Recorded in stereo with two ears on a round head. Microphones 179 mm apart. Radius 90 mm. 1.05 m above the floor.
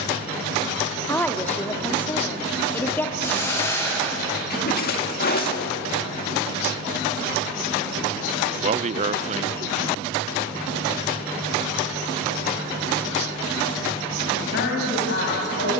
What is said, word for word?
I will do a concession. It gets... Well, the airplane.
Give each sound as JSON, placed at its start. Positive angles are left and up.
{"t": 1.1, "sound": "a woman speaking", "side_deg": 10, "distance_m": 1.8}
{"t": 3.2, "sound": "a hiss", "side_deg": 15, "distance_m": 6.5}
{"t": 4.5, "sound": "a splash", "side_deg": 50, "distance_m": 1.9}
{"t": 8.6, "sound": "a man speaking", "side_deg": -35, "distance_m": 0.5}
{"t": 14.3, "sound": "a woman speaking", "side_deg": 60, "distance_m": 8.5}